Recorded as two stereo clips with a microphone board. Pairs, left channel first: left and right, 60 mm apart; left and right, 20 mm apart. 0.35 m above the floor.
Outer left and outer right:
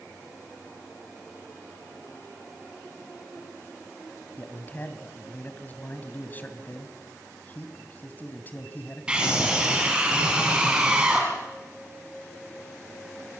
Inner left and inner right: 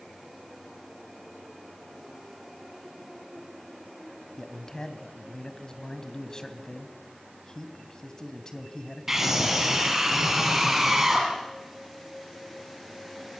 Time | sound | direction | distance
4.4 | a man speaking | 30° left (ahead or behind) | 2.5 m
9.1 | a scream | 20° right (ahead or behind) | 3 m